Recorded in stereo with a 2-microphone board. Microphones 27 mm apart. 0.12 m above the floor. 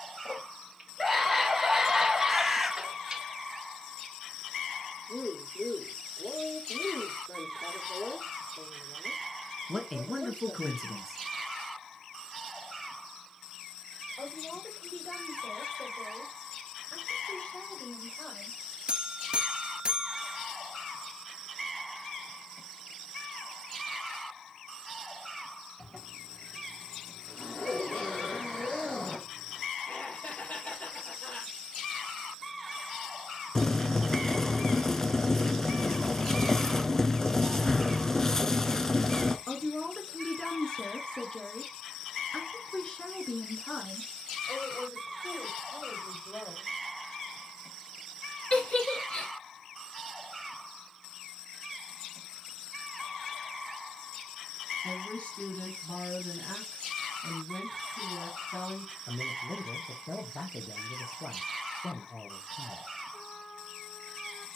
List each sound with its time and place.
0.2 s a scream: 10° left (ahead or behind), 3 m; by 3.2 s 25° right (ahead or behind), 2.0 m
2.3 s a bird: 5° right (ahead or behind), 0.8 m
5.1 s a woman speaking: 55° left (ahead or behind), 3.5 m
9.7 s a man speaking: centre (ahead or behind), 1.2 m
14.2 s a woman speaking: 65° left (ahead or behind), 3 m
18.9 s a buzzer: 40° right (ahead or behind), 1.0 m
25.8 s a zipper: 45° left (ahead or behind), 3.5 m
29.9 s laughter: 55° left (ahead or behind), 3.5 m
33.5 s boiling: 20° left (ahead or behind), 0.6 m
39.5 s a woman speaking: 35° left (ahead or behind), 1.3 m
44.5 s a woman speaking: 55° left (ahead or behind), 4 m
48.5 s a giggle: 45° left (ahead or behind), 2.5 m
54.8 s a woman speaking: 60° left (ahead or behind), 3.5 m
59.1 s a man speaking: 15° left (ahead or behind), 2 m
63.1 s a trumpet: 75° left (ahead or behind), 3 m